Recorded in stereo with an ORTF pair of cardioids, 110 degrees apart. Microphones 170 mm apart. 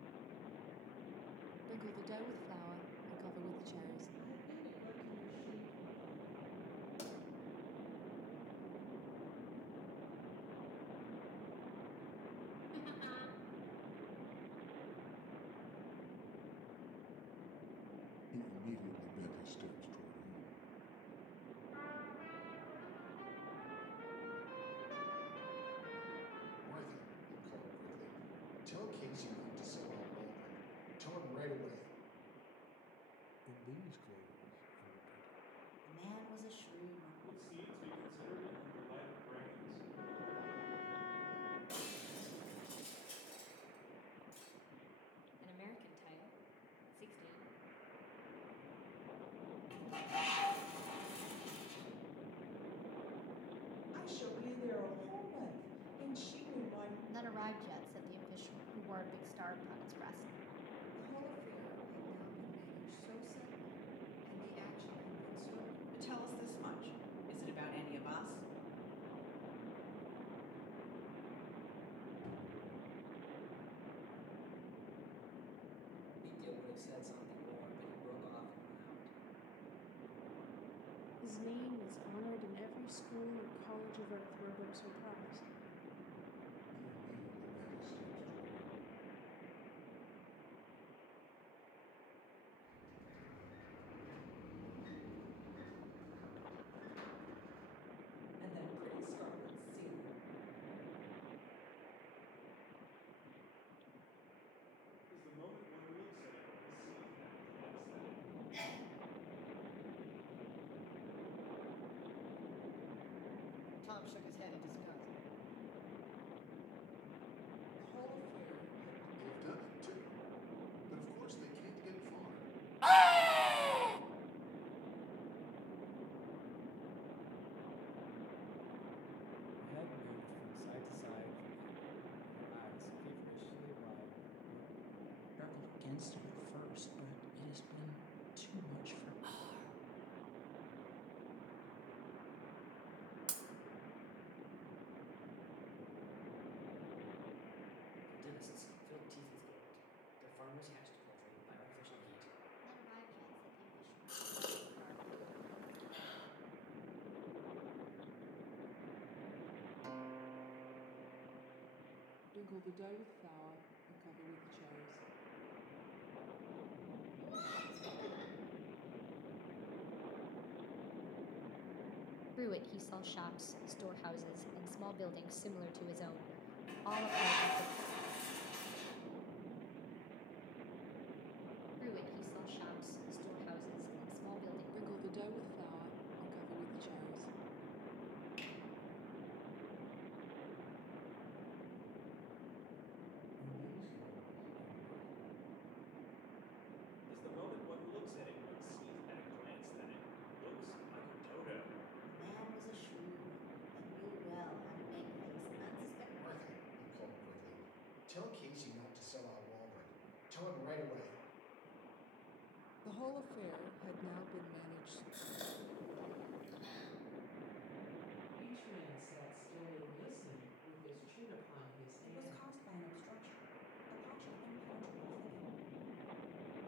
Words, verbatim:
Sprinkle the dough with flour and cover with the cherries. He immediately bent his steps toward him. Martha, he called quickly, tell Casey not to sell out Baldwin. Tell him right away. In these clothes, the man was a shrewd man. Would seeds be considered in the light of brains? An American Tail, sixteen. I shall be there a whole month, and she will mind. Not arrived yet, said the official, who wore a big star upon his breast. The whole affair had now been managed so suddenly, and the action had been so. Tell us this much. Is it about any of us? Media would have said something more, but he broke off and went out. His name is honored in every school and college of earth where books are prized. And then pretty Scarlet seen. Is the moment one looks at it, the scene that reflects that. Tom shook his head in disgust. The whole affair, they've done it too. But of course they can't get far. The head moved from side to side, her eyes feverishly wide. Struggled against it at first, but it has been too much for her. Dentists filled teeth with gold. Their farmers hatched poultry by artificial heat. Not arrived yet, said the official. Sprinkle the dough with flour and cover with the cherries. Through it he saw shops, storehouses, and small buildings similar to his own, all a part of the Through it he saw shops, storehouses, and small buildings. Sprinkle the dough with flour and cover with the cherries. Is the moment one looks at it, one sees at a glance that it looks like a dodo. The man was a shrewd and knew well how to make things unsuspected. Martha, he called quickly, tell Casey not to sell out Walmart. Tell him right away. The whole affair had now been managed. Each man sat still and listened with his chin upon his hand. It was caused by an obstruction. The Pacha impenetrable thing.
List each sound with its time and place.
1.7 s a woman speaking: 20° right, 0.6 m
4.2 s a woman speaking: 60° left, 1.3 m
7.0 s a pop: 35° left, 1.8 m
12.7 s laughter: 45° left, 1.5 m
18.3 s a man speaking: 45° left, 0.9 m
21.7 s a trumpet: 45° left, 5.5 m
26.6 s a man speaking: 60° left, 3 m
33.5 s a man speaking: 55° left, 0.8 m
35.9 s a woman speaking: 30° left, 1.4 m
37.2 s a man speaking: 50° left, 3.5 m
40.0 s a trumpet: 65° left, 1.6 m
41.7 s breaking glass: 35° left, 3.5 m
45.4 s a woman speaking: 40° left, 1.5 m
49.7 s a bird: 35° left, 2.5 m
53.9 s a woman speaking: 60° left, 4.5 m
57.1 s a woman speaking: 20° right, 1.1 m
61.0 s a woman speaking: 55° left, 2 m
65.9 s a woman speaking: 45° left, 2 m
72.2 s a cupboard door: 40° left, 3 m
76.2 s a man speaking: 60° left, 2.5 m
81.2 s a woman speaking: 50° left, 1.3 m
86.7 s a man speaking: 50° left, 3.5 m
92.6 s a sliding door: 55° left, 3 m
98.4 s a woman speaking: 65° left, 3 m
105.1 s a man speaking: 50° left, 3 m
108.5 s a sneeze: 55° left, 5 m
113.8 s a man speaking: 35° left, 1.4 m
117.8 s a woman speaking: 30° left, 2 m
119.2 s a man speaking: 40° left, 3 m
122.8 s a scream: straight ahead, 0.6 m
129.6 s a man speaking: 35° left, 0.7 m
135.4 s a woman speaking: 60° left, 1.1 m
139.2 s whispering: 45° right, 0.9 m
143.3 s breaking glass: 25° right, 0.9 m
148.1 s a man speaking: 55° left, 2.5 m
152.6 s a woman speaking: 65° left, 2 m
154.1 s a gasp: 60° left, 1.4 m
159.8 s a guitar: 20° right, 0.5 m
162.3 s a woman speaking: 20° right, 0.8 m
167.2 s laughter: 40° left, 1.1 m
172.4 s a woman speaking: 20° left, 0.6 m
176.7 s a bird: 50° left, 5 m
181.8 s a woman speaking: 55° left, 1.8 m
184.7 s a woman speaking: 25° right, 0.8 m
188.4 s a finger snap: 50° left, 3 m
193.4 s a man speaking: 30° left, 3.5 m
197.1 s a man speaking: 50° left, 4.5 m
202.1 s a woman speaking: 40° left, 3.5 m
206.1 s a man speaking: 45° left, 5.5 m
212.8 s a woman speaking: 30° left, 0.6 m
215.1 s a gasp: 35° left, 3 m
218.4 s a woman speaking: 25° left, 3.5 m
222.0 s a woman speaking: 35° left, 4.5 m